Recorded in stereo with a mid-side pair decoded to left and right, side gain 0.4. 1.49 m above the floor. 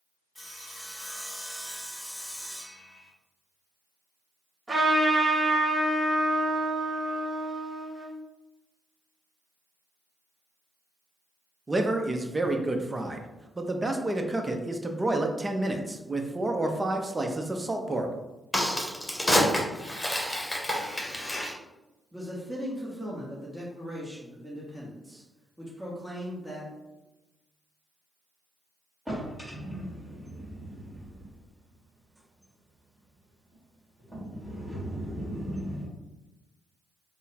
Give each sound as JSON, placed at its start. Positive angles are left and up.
{"t": 0.3, "sound": "sawing", "azimuth_deg": 5, "distance_m": 1.5}
{"t": 4.7, "sound": "a trumpet", "azimuth_deg": -30, "distance_m": 1.6}
{"t": 11.7, "sound": "a man speaking", "azimuth_deg": -20, "distance_m": 0.7}
{"t": 18.5, "sound": "a crack", "azimuth_deg": 15, "distance_m": 1.3}
{"t": 22.1, "sound": "a man speaking", "azimuth_deg": -5, "distance_m": 1.1}
{"t": 29.1, "sound": "a drawer", "azimuth_deg": -20, "distance_m": 1.9}